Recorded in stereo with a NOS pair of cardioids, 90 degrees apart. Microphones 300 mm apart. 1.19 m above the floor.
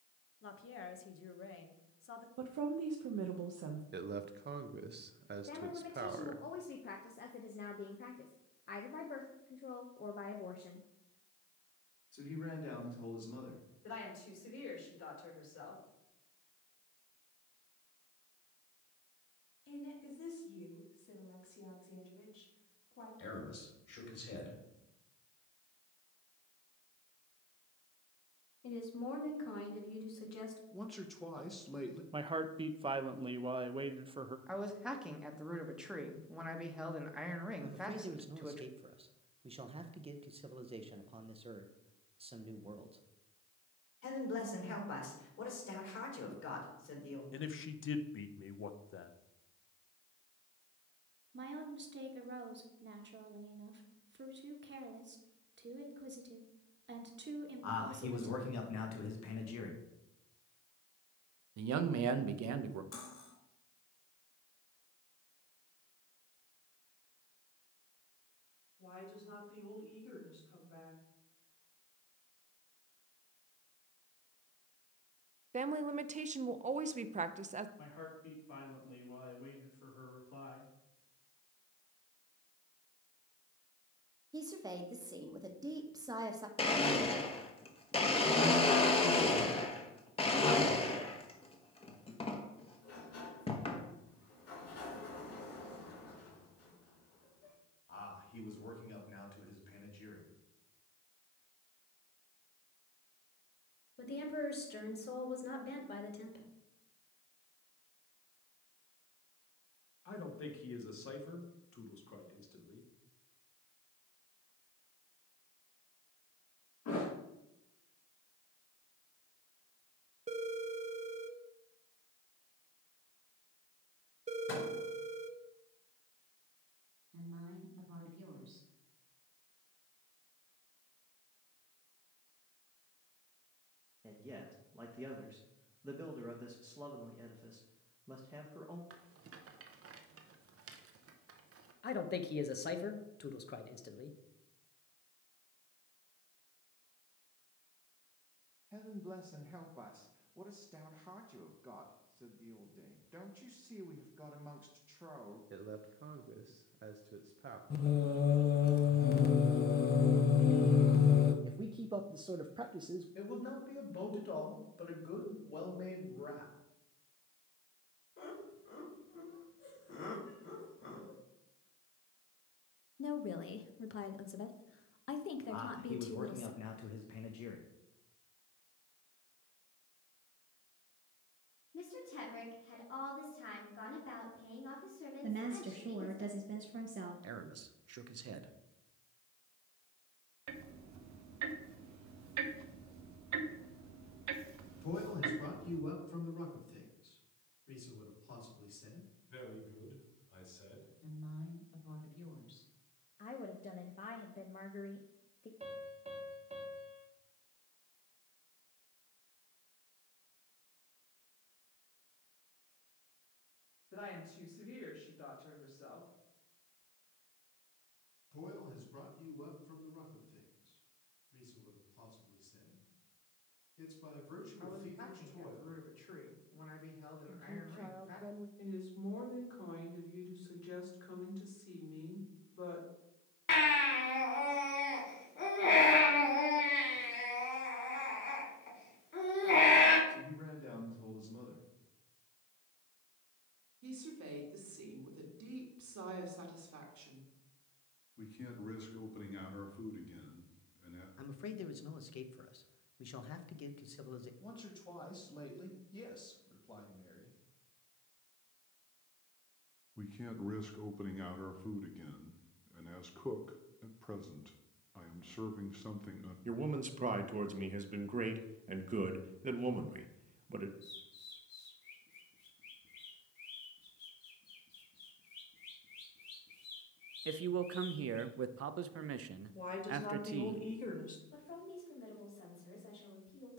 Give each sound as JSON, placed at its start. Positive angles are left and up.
{"t": 0.4, "sound": "a woman speaking", "azimuth_deg": 45, "distance_m": 1.2}
{"t": 2.4, "sound": "a woman speaking", "azimuth_deg": -60, "distance_m": 0.8}
{"t": 3.9, "sound": "a man speaking", "azimuth_deg": -35, "distance_m": 0.8}
{"t": 5.5, "sound": "a woman speaking", "azimuth_deg": 35, "distance_m": 0.9}
{"t": 12.1, "sound": "a man speaking", "azimuth_deg": 50, "distance_m": 3.0}
{"t": 13.8, "sound": "a woman speaking", "azimuth_deg": 60, "distance_m": 4.0}
{"t": 19.7, "sound": "a woman speaking", "azimuth_deg": 50, "distance_m": 3.5}
{"t": 23.2, "sound": "a man speaking", "azimuth_deg": 50, "distance_m": 3.5}
{"t": 28.6, "sound": "a woman speaking", "azimuth_deg": 60, "distance_m": 2.0}
{"t": 30.7, "sound": "a man speaking", "azimuth_deg": 0, "distance_m": 1.0}
{"t": 32.1, "sound": "a man speaking", "azimuth_deg": -20, "distance_m": 0.7}
{"t": 34.5, "sound": "a man speaking", "azimuth_deg": 0, "distance_m": 1.3}
{"t": 37.6, "sound": "a man speaking", "azimuth_deg": -20, "distance_m": 0.9}
{"t": 44.0, "sound": "a man speaking", "azimuth_deg": 60, "distance_m": 4.5}
{"t": 47.3, "sound": "a man speaking", "azimuth_deg": 45, "distance_m": 0.8}
{"t": 51.3, "sound": "a woman speaking", "azimuth_deg": -40, "distance_m": 1.5}
{"t": 57.6, "sound": "a man speaking", "azimuth_deg": 65, "distance_m": 1.4}
{"t": 61.6, "sound": "a man speaking", "azimuth_deg": -65, "distance_m": 0.7}
{"t": 62.9, "sound": "cutlery clinking", "azimuth_deg": 50, "distance_m": 3.0}
{"t": 68.8, "sound": "a woman speaking", "azimuth_deg": 50, "distance_m": 4.0}
{"t": 75.5, "sound": "a woman speaking", "azimuth_deg": -25, "distance_m": 0.6}
{"t": 77.8, "sound": "a man speaking", "azimuth_deg": 65, "distance_m": 3.5}
{"t": 84.3, "sound": "a woman speaking", "azimuth_deg": -10, "distance_m": 1.3}
{"t": 86.6, "sound": "a blender", "azimuth_deg": 20, "distance_m": 1.3}
{"t": 92.8, "sound": "a sliding door", "azimuth_deg": 60, "distance_m": 3.5}
{"t": 97.9, "sound": "a man speaking", "azimuth_deg": 45, "distance_m": 3.0}
{"t": 104.0, "sound": "a woman speaking", "azimuth_deg": 35, "distance_m": 2.5}
{"t": 110.0, "sound": "a man speaking", "azimuth_deg": 45, "distance_m": 1.6}
{"t": 116.8, "sound": "a thud", "azimuth_deg": 70, "distance_m": 3.5}
{"t": 120.3, "sound": "a phone ringing", "azimuth_deg": -25, "distance_m": 0.6}
{"t": 124.5, "sound": "a microwave", "azimuth_deg": 50, "distance_m": 4.0}
{"t": 127.1, "sound": "a woman speaking", "azimuth_deg": -65, "distance_m": 2.5}
{"t": 134.0, "sound": "a man speaking", "azimuth_deg": -5, "distance_m": 1.1}
{"t": 138.9, "sound": "a rattle", "azimuth_deg": -50, "distance_m": 1.0}
{"t": 141.8, "sound": "a man speaking", "azimuth_deg": 35, "distance_m": 0.9}
{"t": 148.7, "sound": "a man speaking", "azimuth_deg": -5, "distance_m": 1.0}
{"t": 155.5, "sound": "a man speaking", "azimuth_deg": -40, "distance_m": 0.7}
{"t": 157.7, "sound": "singing", "azimuth_deg": 35, "distance_m": 1.1}
{"t": 161.4, "sound": "a man speaking", "azimuth_deg": -15, "distance_m": 0.5}
{"t": 163.2, "sound": "a man speaking", "azimuth_deg": 35, "distance_m": 2.5}
{"t": 168.2, "sound": "laughter", "azimuth_deg": 45, "distance_m": 2.5}
{"t": 173.0, "sound": "a woman speaking", "azimuth_deg": 45, "distance_m": 1.0}
{"t": 175.5, "sound": "a man speaking", "azimuth_deg": 65, "distance_m": 0.9}
{"t": 181.7, "sound": "a woman speaking", "azimuth_deg": 40, "distance_m": 2.5}
{"t": 185.2, "sound": "a woman speaking", "azimuth_deg": -40, "distance_m": 1.0}
{"t": 187.2, "sound": "a man speaking", "azimuth_deg": -60, "distance_m": 0.8}
{"t": 190.5, "sound": "ticking", "azimuth_deg": -70, "distance_m": 0.8}
{"t": 194.8, "sound": "a man speaking", "azimuth_deg": 60, "distance_m": 3.5}
{"t": 199.3, "sound": "a man speaking", "azimuth_deg": 55, "distance_m": 4.0}
{"t": 201.0, "sound": "a woman speaking", "azimuth_deg": 60, "distance_m": 2.5}
{"t": 203.2, "sound": "a woman speaking", "azimuth_deg": 25, "distance_m": 0.8}
{"t": 205.6, "sound": "a piano", "azimuth_deg": -25, "distance_m": 1.4}
{"t": 213.9, "sound": "a woman speaking", "azimuth_deg": 55, "distance_m": 3.0}
{"t": 218.3, "sound": "a man speaking", "azimuth_deg": 55, "distance_m": 4.5}
{"t": 224.6, "sound": "a man speaking", "azimuth_deg": 55, "distance_m": 3.0}
{"t": 227.3, "sound": "a woman speaking", "azimuth_deg": -5, "distance_m": 0.7}
{"t": 228.6, "sound": "a woman speaking", "azimuth_deg": 60, "distance_m": 4.0}
{"t": 233.5, "sound": "a baby crying", "azimuth_deg": 40, "distance_m": 3.0}
{"t": 240.1, "sound": "a man speaking", "azimuth_deg": 55, "distance_m": 3.0}
{"t": 243.8, "sound": "a woman speaking", "azimuth_deg": -65, "distance_m": 2.0}
{"t": 248.2, "sound": "a man speaking", "azimuth_deg": 35, "distance_m": 1.9}
{"t": 251.2, "sound": "a man speaking", "azimuth_deg": 60, "distance_m": 1.0}
{"t": 254.4, "sound": "a man speaking", "azimuth_deg": 15, "distance_m": 2.0}
{"t": 260.0, "sound": "a man speaking", "azimuth_deg": 5, "distance_m": 0.7}
{"t": 266.4, "sound": "a man speaking", "azimuth_deg": -25, "distance_m": 1.0}
{"t": 270.8, "sound": "a bird", "azimuth_deg": 35, "distance_m": 2.5}
{"t": 277.2, "sound": "a man speaking", "azimuth_deg": -50, "distance_m": 0.6}
{"t": 279.6, "sound": "a woman speaking", "azimuth_deg": 25, "distance_m": 2.0}
{"t": 281.3, "sound": "a woman speaking", "azimuth_deg": 45, "distance_m": 3.0}